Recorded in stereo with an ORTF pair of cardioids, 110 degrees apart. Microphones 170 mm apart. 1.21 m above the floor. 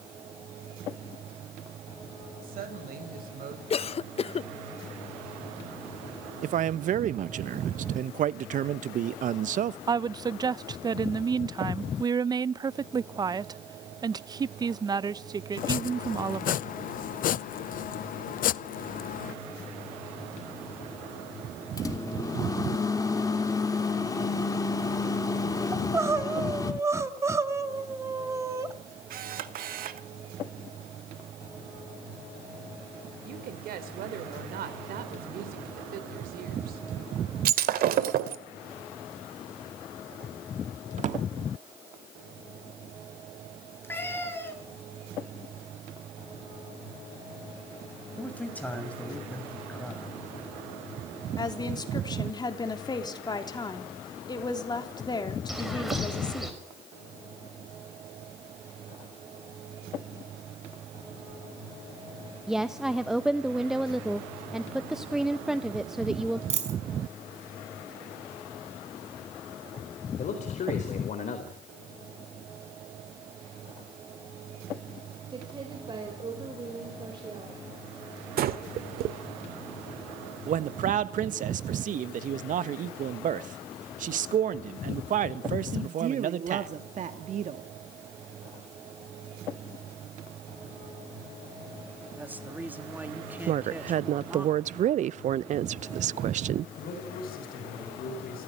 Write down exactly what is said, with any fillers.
Suddenly, his motive... If I am very much in earnest and quite determined to be unselfish, I would suggest that in the meantime we remain perfectly quiet and keep these matters secret even from Oliver. You can guess whether or not that was music to the fiddler's ears. Times the infant cried. As the inscription had been effaced by time, it was left there to be used as a seed. Yes, I have opened the window a little and put the screen in front of it so that you will... They looked curiously at one another. Dictated by an overweening partiality. When the proud princess perceived that he was not her equal in birth, she scorned him and required him first to perform another task. He loves a fat beetle. That's the reason why you can't. Margaret had not the words ready for an answer to this question.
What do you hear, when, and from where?
2.4 s a woman speaking: 60° right, 6 m
3.7 s a cough: 35° left, 0.9 m
6.4 s a man speaking: 50° right, 0.8 m
9.9 s a woman speaking: 25° right, 0.6 m
15.6 s chopping: 55° left, 0.6 m
21.8 s a microwave: 20° left, 3 m
25.7 s crying: 15° right, 2 m
29.1 s a camera shutter: 60° right, 2 m
33.2 s a woman speaking: 65° right, 4.5 m
37.5 s breaking glass: 65° right, 2 m
41.0 s a drawer: 45° right, 1.6 m
43.8 s a cat meowing: 15° left, 6.5 m
48.2 s a man speaking: 10° left, 6.5 m
51.4 s a woman speaking: 25° left, 3.5 m
55.5 s a bird: straight ahead, 6 m
62.5 s a woman speaking: 5° right, 0.9 m
66.5 s a dropped coin: 40° right, 5.5 m
70.2 s a man speaking: 45° left, 4 m
75.3 s a woman speaking: 25° right, 4.5 m
78.4 s breathing: 65° right, 1.9 m
80.5 s a man speaking: 50° right, 1.6 m
85.7 s a woman speaking: 45° right, 1.9 m
92.2 s a woman speaking: 10° right, 3 m
93.5 s a woman speaking: 45° right, 0.5 m
96.8 s a man speaking: 60° left, 9.5 m